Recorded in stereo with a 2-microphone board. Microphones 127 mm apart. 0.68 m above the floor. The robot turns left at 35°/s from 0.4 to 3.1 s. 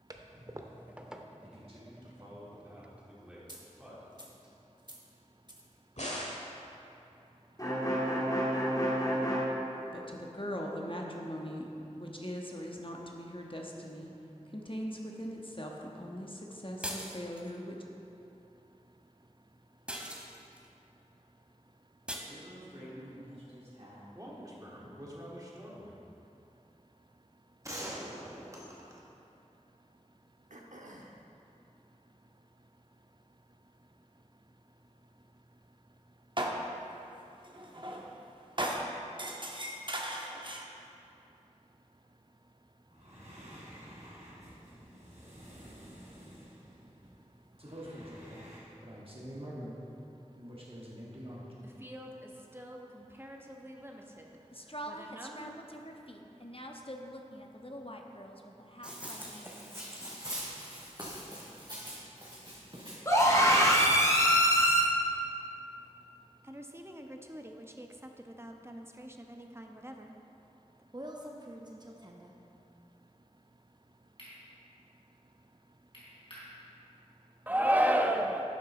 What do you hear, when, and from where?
0.1 s a toilet flushing: 30° right (ahead or behind), 0.5 m; by 1.2 s centre (ahead or behind), 0.5 m
1.4 s a man speaking: 55° right (ahead or behind), 2.5 m; by 4.5 s 10° right (ahead or behind), 2.5 m
3.5 s a dropped coin: 35° right (ahead or behind), 1.0 m
6.0 s a crack: 60° left (ahead or behind), 1.4 m
7.6 s a violin: 30° left (ahead or behind), 1.2 m
9.9 s a woman speaking: 45° left (ahead or behind), 0.9 m
16.8 s breaking glass: 10° right (ahead or behind), 0.9 m
22.3 s a man speaking: 55° right (ahead or behind), 2.5 m
24.1 s a man speaking: 25° right (ahead or behind), 1.5 m
27.6 s a gunshot: 25° right (ahead or behind), 1.2 m
30.5 s throat clearing: 85° right, 0.8 m
36.4 s dishes clattering: 40° right (ahead or behind), 0.7 m
42.9 s breathing: 70° right (ahead or behind), 3 m
47.6 s a man speaking: 45° right (ahead or behind), 1.3 m
51.6 s a woman speaking: 15° right (ahead or behind), 0.8 m
54.5 s a woman speaking: 50° left (ahead or behind), 0.7 m
58.8 s running footsteps: 10° right (ahead or behind), 1.5 m; by 63.0 s 40° right (ahead or behind), 3.5 m
63.0 s a scream: 25° left (ahead or behind), 1.9 m
66.4 s a woman speaking: 20° right (ahead or behind), 0.5 m
70.9 s a woman speaking: 35° right (ahead or behind), 0.6 m
74.2 s cutlery clinking: 45° left (ahead or behind), 3 m
77.5 s a shout: 15° right (ahead or behind), 0.5 m